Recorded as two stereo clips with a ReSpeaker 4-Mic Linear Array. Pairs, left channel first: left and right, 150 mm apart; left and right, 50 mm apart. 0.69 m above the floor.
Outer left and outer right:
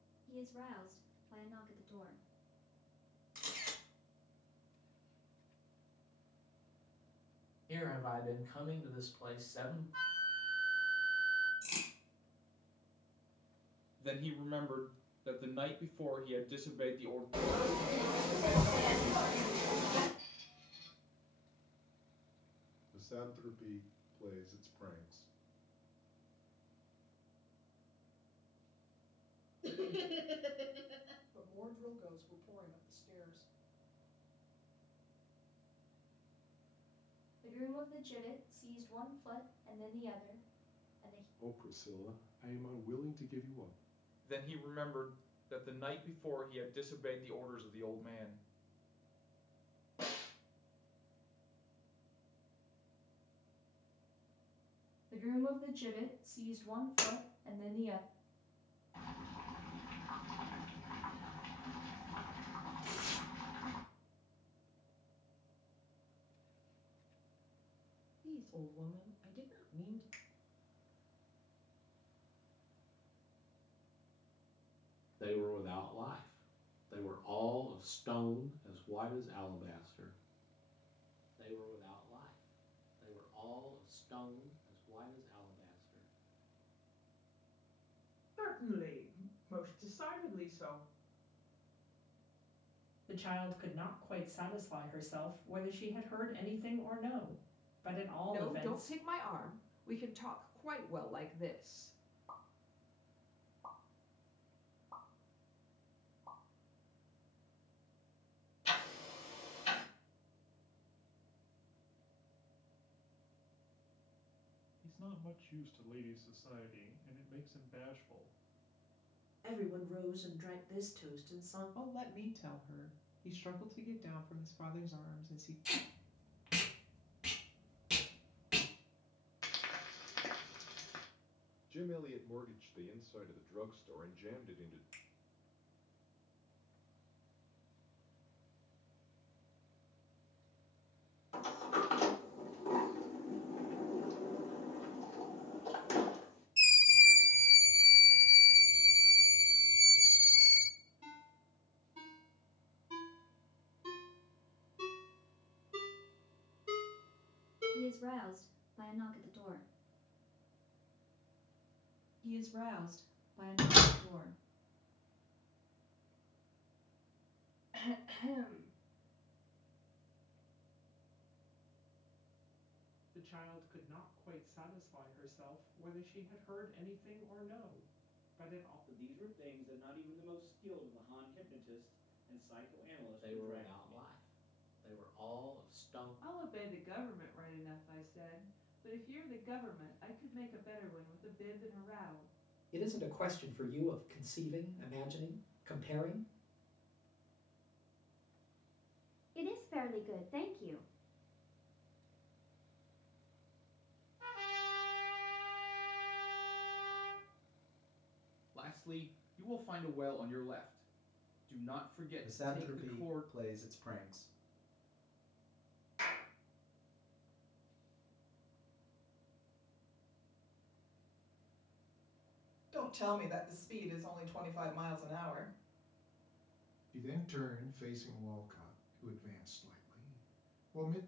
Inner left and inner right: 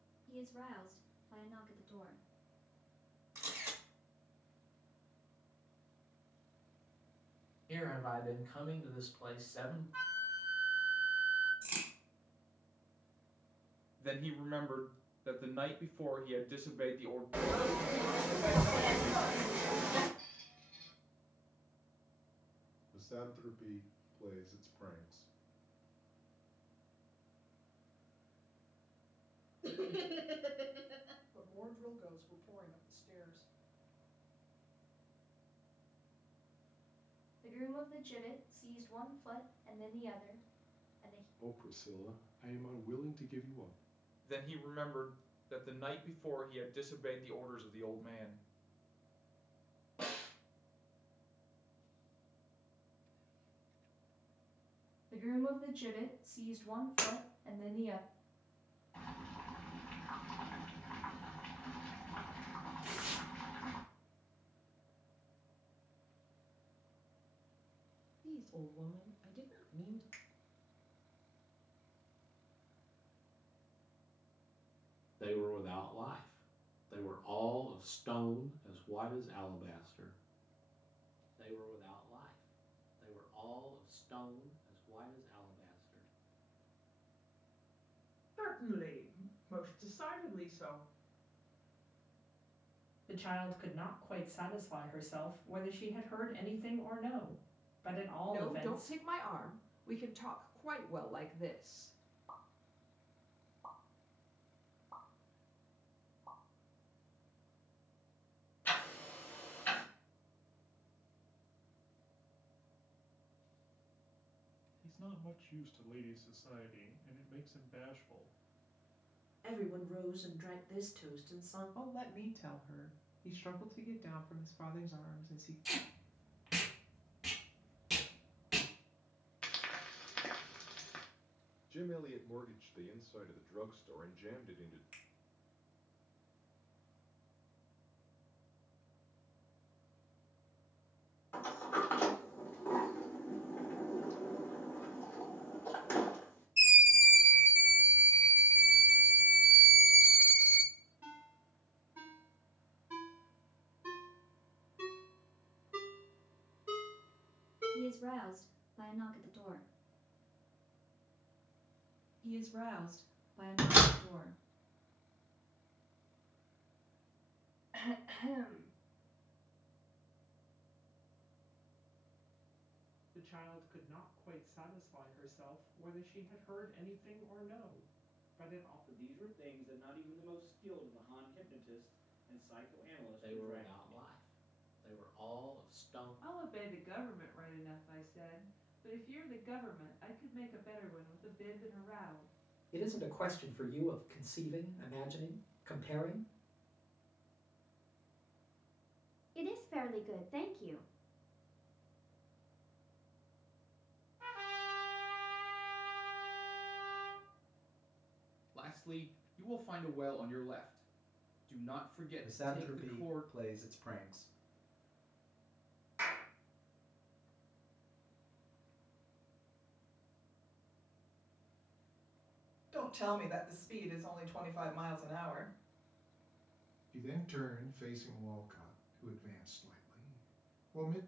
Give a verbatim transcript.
He is roused by a knock at the door. Here have I been coming to this place seven... Then he remembered that the night before he had disobeyed the order. Misanthropy plays its pranks. But more drill goats were pouring up the stairs. The groom of the gibbet seized one foot and then the other, and they... Oh, Priscilla, I am unwilling to give you up. Then he remembered that the night before he had disobeyed the orders of the old man. The groom of the gibbet seized one foot and then the other. Please, old woman, I did not mean to... They were without life. They were all of stone as white as alabaster. They were without life. They were all of stone as white as alabaster. Certainly, most decidedly so. The child could not quite satisfy herself whether she had heard anything or no, but at all events... No, don't take my arm. We can talk quite well like this. He's not much used to ladies' society, and it makes him bashful. Everyone rose and drank this toast and sung... Oh, let me tell her. He struggled to get down from his father's arms as he... Jim Elliot mortgaged the inside of the drugstore and jammed it into... He is roused by a knock at the door. He is roused by a knock at the door. Ahem. The child could not quite satisfy herself whether she had heard anything or no, but it all... These were things that not even the most skilled of the Han hypnotists and psychoanalysts... They were without life. They were all of stone. I'll obey the government right enough, I said. But if you're the government, I could make a better one with a bib and a rattle. It isn't a question for you of conceiving, imagining, comparing. It is fairly good, thank you. Lastly, you will find a well on your left. Do not forget to take the cord... plays its pranks. Don't tell me that the speed is only twenty-five miles an hour. He then turned, facing Walcott, who advanced slightly, while mid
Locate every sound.
0.3 s a woman speaking: 30° left (ahead or behind), 0.7 m; by 2.2 s 40° right (ahead or behind), 1.5 m
3.4 s a camera shutter: 70° right (ahead or behind), 0.8 m
7.7 s a man speaking: 20° left (ahead or behind), 1.3 m
9.9 s a flute: 30° right (ahead or behind), 1.6 m
11.6 s a crack: 45° right (ahead or behind), 0.8 m
14.0 s a man speaking: 40° right (ahead or behind), 0.5 m
17.3 s frying: 35° right (ahead or behind), 0.6 m
20.2 s a squeak: 20° left (ahead or behind), 1.4 m
22.9 s a man speaking: 10° right (ahead or behind), 1.1 m
29.6 s laughter: 50° right (ahead or behind), 0.8 m
31.3 s a woman speaking: 40° right (ahead or behind), 1.1 m
37.4 s a woman speaking: 30° left (ahead or behind), 1.0 m
41.4 s a man speaking: 20° left (ahead or behind), 0.5 m
44.2 s a man speaking: 5° left (ahead or behind), 0.6 m
50.0 s a snare drum: 25° left (ahead or behind), 1.4 m
55.1 s a woman speaking: 20° right (ahead or behind), 0.9 m
57.0 s breaking glass: 25° left (ahead or behind), 1.2 m
58.9 s boiling: 20° left (ahead or behind), 1.5 m
62.8 s tearing paper: 35° right (ahead or behind), 1.4 m
68.2 s a woman speaking: 10° right (ahead or behind), 0.7 m
70.1 s a finger snap: 50° left (ahead or behind), 0.8 m
75.2 s a man speaking: 25° left (ahead or behind), 0.6 m
81.4 s a man speaking: 30° right (ahead or behind), 0.7 m
88.4 s a woman speaking: 20° left (ahead or behind), 1.1 m
93.1 s a woman speaking: 25° left (ahead or behind), 1.3 m
98.3 s a woman speaking: centre (ahead or behind), 0.6 m
102.3 s a pop: 15° right (ahead or behind), 0.8 m
108.7 s ticking: 45° left (ahead or behind), 1.0 m
114.8 s a man speaking: 10° left (ahead or behind), 0.8 m
119.4 s a woman speaking: 20° right (ahead or behind), 1.3 m
121.8 s a woman speaking: 45° left (ahead or behind), 0.7 m
125.7 s tape being pulled: 5° right (ahead or behind), 0.9 m
129.4 s frying: 25° left (ahead or behind), 0.5 m
131.7 s a man speaking: 5° right (ahead or behind), 1.0 m
134.9 s a finger snap: 30° right (ahead or behind), 1.1 m
141.3 s a sliding door: 45° left (ahead or behind), 0.7 m
146.6 s a scream: 35° right (ahead or behind), 1.2 m
151.0 s a ringtone: 40° right (ahead or behind), 1.1 m
157.7 s a woman speaking: 5° right (ahead or behind), 0.6 m
162.2 s a woman speaking: 30° right (ahead or behind), 0.9 m
163.6 s a door slam: 35° right (ahead or behind), 0.8 m
167.7 s throat clearing: 50° right (ahead or behind), 1.1 m
173.1 s a woman speaking: centre (ahead or behind), 1.1 m
178.9 s a man speaking: 35° right (ahead or behind), 1.4 m
183.2 s a man speaking: 10° right (ahead or behind), 0.9 m
186.2 s a woman speaking: 25° left (ahead or behind), 0.9 m
192.7 s a man speaking: 55° left (ahead or behind), 0.8 m
199.3 s a woman speaking: 10° left (ahead or behind), 0.5 m
204.2 s a trumpet: 35° right (ahead or behind), 1.5 m
208.6 s a man speaking: 10° left (ahead or behind), 0.5 m
212.2 s a man speaking: 25° right (ahead or behind), 1.1 m
216.0 s a clap: 50° right (ahead or behind), 1.2 m
222.7 s a woman speaking: 30° right (ahead or behind), 1.4 m
226.9 s a man speaking: 25° right (ahead or behind), 1.0 m